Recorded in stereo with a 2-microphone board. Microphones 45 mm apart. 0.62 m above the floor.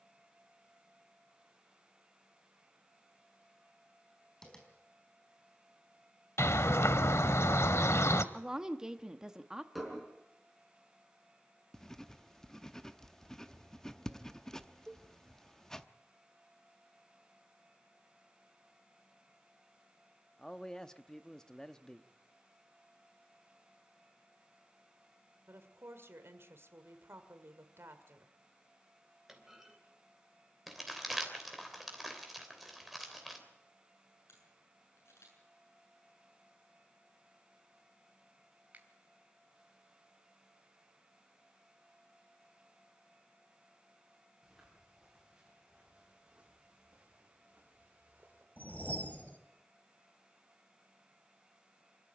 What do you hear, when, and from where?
4.4 s tapping: 10° left (ahead or behind), 4.5 m
6.4 s a bird: 75° left (ahead or behind), 0.8 m
8.3 s a woman speaking: 15° right (ahead or behind), 0.9 m
9.8 s dishes clattering: centre (ahead or behind), 4.5 m
11.7 s writing: 10° left (ahead or behind), 0.7 m
14.9 s a cowbell: 15° right (ahead or behind), 0.9 m
20.4 s a man speaking: 10° left (ahead or behind), 0.8 m
25.5 s a woman speaking: 60° right (ahead or behind), 2 m
29.3 s a clunk: 10° right (ahead or behind), 3 m
30.7 s crumpling: centre (ahead or behind), 3 m
34.3 s a camera shutter: 65° left (ahead or behind), 7.5 m
38.7 s a finger snap: 35° right (ahead or behind), 2.5 m
44.4 s footsteps: 10° right (ahead or behind), 8.5 m; by 48.5 s 35° right (ahead or behind), 8.5 m
48.6 s a whoosh: 35° left (ahead or behind), 2.5 m